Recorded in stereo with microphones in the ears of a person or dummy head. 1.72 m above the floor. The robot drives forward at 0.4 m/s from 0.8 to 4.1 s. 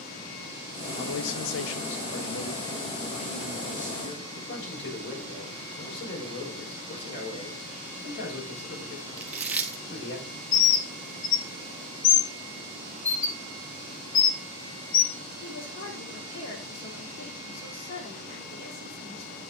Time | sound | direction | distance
0.9 | a man speaking | 65° left (ahead or behind) | 0.9 m
4.3 | a man speaking | 80° left | 5.5 m
9.2 | chewing | 10° right (ahead or behind) | 0.9 m
10.5 | a bird | 65° left (ahead or behind) | 0.6 m
15.4 | a woman speaking | 70° left (ahead or behind) | 5 m